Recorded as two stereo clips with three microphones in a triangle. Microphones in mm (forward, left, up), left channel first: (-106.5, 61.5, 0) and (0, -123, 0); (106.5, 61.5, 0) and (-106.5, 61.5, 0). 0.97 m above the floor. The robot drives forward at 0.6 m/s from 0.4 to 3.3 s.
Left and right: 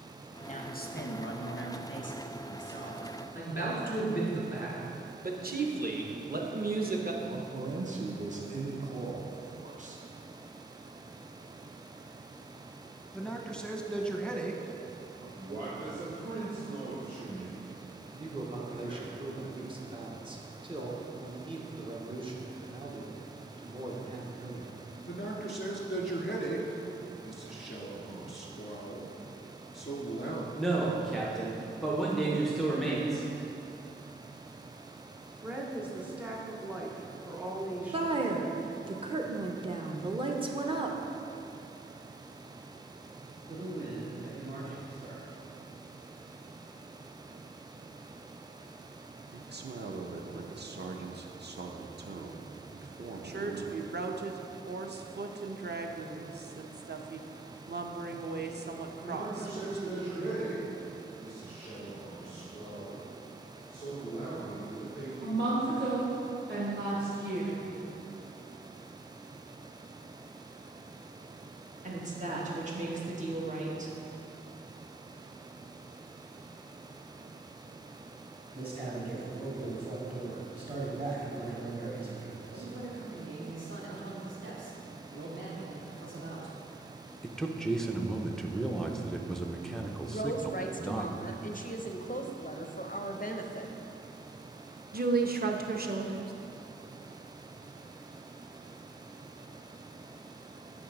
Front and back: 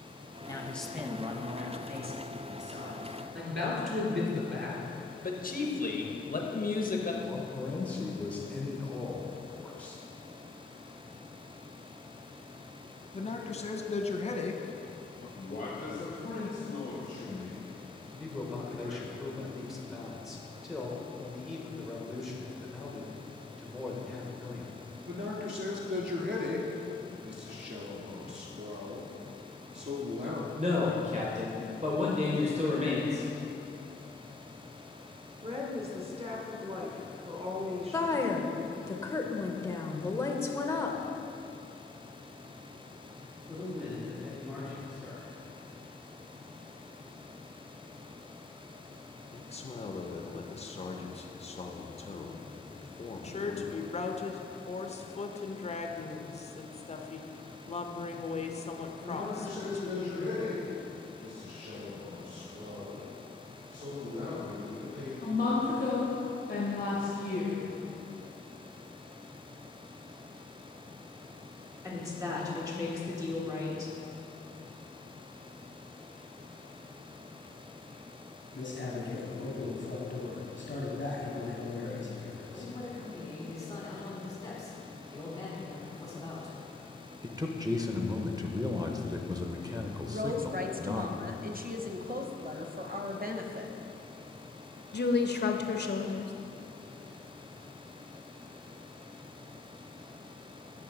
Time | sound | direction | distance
0.5 | a man speaking | 70° left | 0.7 m
3.4 | a man speaking | 165° left | 2 m
5.2 | a man speaking | 30° right | 0.8 m
7.2 | a man speaking | 80° right | 0.6 m
13.1 | a man speaking | 35° left | 0.6 m
15.2 | a man speaking | 30° right | 1.3 m
18.1 | a man speaking | 95° right | 1.0 m
25.1 | a man speaking | 155° left | 1.5 m
30.6 | a man speaking | 150° right | 0.8 m
35.4 | a woman speaking | 140° right | 0.9 m
37.9 | a woman speaking | 60° right | 0.6 m
43.5 | a man speaking | 90° right | 1.4 m
49.3 | a man speaking | 50° right | 0.5 m
53.2 | a woman speaking | 50° right | 0.6 m
59.0 | a man speaking | 165° right | 2 m
65.2 | a woman speaking | 35° right | 1.5 m
71.8 | a woman speaking | 110° right | 1.3 m
78.5 | a man speaking | 20° right | 2.0 m
82.5 | a man speaking | 70° right | 1.7 m
87.2 | a man speaking | 155° right | 0.5 m
90.1 | a woman speaking | 155° left | 0.6 m
94.9 | a woman speaking | 25° right | 0.6 m